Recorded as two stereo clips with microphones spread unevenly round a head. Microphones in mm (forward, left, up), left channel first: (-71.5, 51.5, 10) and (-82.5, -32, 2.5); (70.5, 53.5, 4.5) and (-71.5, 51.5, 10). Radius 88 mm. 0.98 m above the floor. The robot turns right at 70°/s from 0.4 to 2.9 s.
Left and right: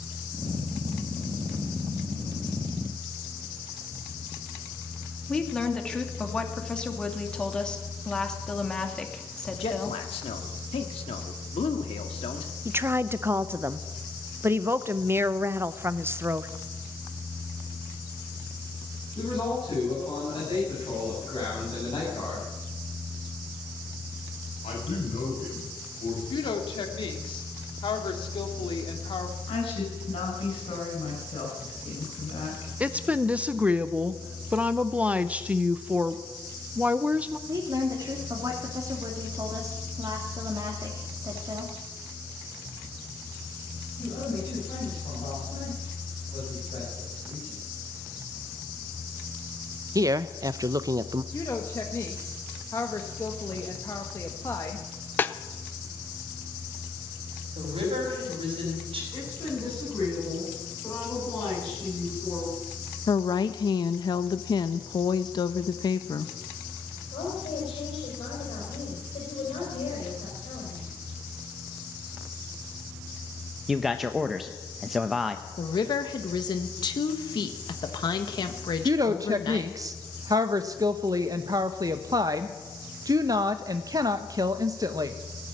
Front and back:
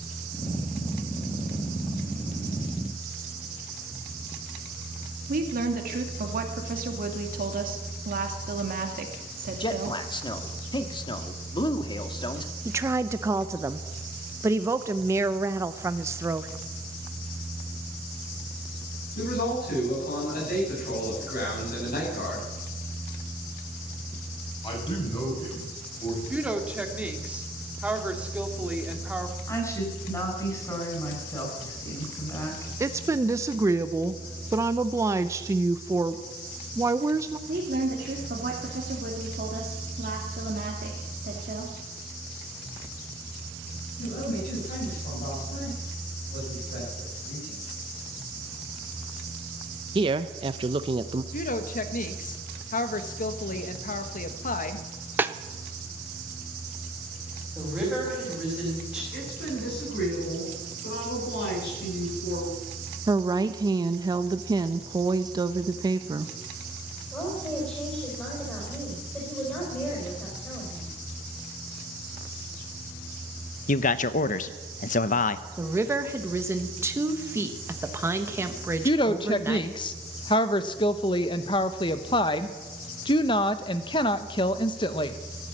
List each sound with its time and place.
5.3 s a woman speaking: 165° left, 2 m
9.6 s a man speaking: 60° left, 1.6 m
12.7 s a woman speaking: 115° right, 0.5 m
19.1 s a man speaking: 15° left, 8 m
24.6 s a man speaking: 55° left, 5.5 m
26.3 s a woman speaking: 100° left, 2.5 m
29.5 s a woman speaking: 70° left, 6.5 m
32.8 s a woman speaking: 130° right, 0.6 m
37.5 s a woman speaking: 140° right, 2.5 m
44.0 s a man speaking: 25° left, 7 m
50.0 s a woman speaking: 125° right, 0.5 m
51.3 s a woman speaking: 10° left, 1.4 m
55.2 s a snare drum: 120° left, 0.6 m
57.5 s a woman speaking: 95° right, 6 m
59.1 s a woman speaking: 5° left, 10 m
63.1 s a woman speaking: 120° left, 0.7 m
67.1 s a woman speaking: 80° left, 5 m
73.7 s a man speaking: 15° right, 0.7 m
75.6 s a woman speaking: 110° left, 1.2 m
78.8 s a woman speaking: 55° right, 0.6 m